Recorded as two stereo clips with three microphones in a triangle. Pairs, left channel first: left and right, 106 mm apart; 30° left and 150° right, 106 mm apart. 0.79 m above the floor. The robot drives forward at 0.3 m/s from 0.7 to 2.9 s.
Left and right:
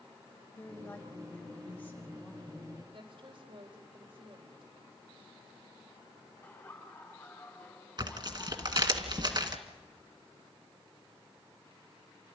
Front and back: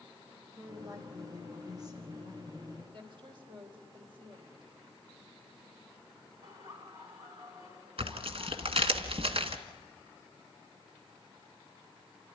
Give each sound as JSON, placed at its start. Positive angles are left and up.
{"t": 0.6, "sound": "a woman speaking", "azimuth_deg": 160, "distance_m": 4.5}
{"t": 2.9, "sound": "a woman speaking", "azimuth_deg": -115, "distance_m": 3.5}
{"t": 6.4, "sound": "laughter", "azimuth_deg": 160, "distance_m": 7.0}
{"t": 8.0, "sound": "tearing paper", "azimuth_deg": -135, "distance_m": 1.9}